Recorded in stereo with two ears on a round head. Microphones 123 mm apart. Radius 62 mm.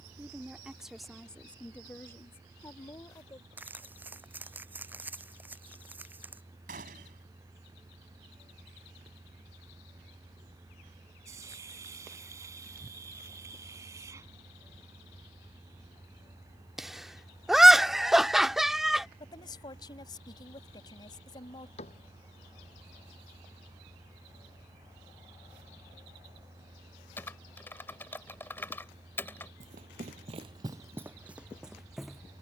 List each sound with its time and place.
0.2 s a woman speaking: 15° right (ahead or behind); by 3.5 s 20° left (ahead or behind)
3.6 s crumpling: 15° right (ahead or behind)
6.7 s a gunshot: 70° right (ahead or behind)
11.2 s a hiss: 20° right (ahead or behind)
16.8 s laughter: 5° right (ahead or behind)
19.2 s a woman speaking: 35° left (ahead or behind)
21.8 s a cupboard door: 50° left (ahead or behind)
27.2 s typing on a keyboard: 15° left (ahead or behind)
29.6 s running footsteps: 55° right (ahead or behind); by 32.3 s centre (ahead or behind)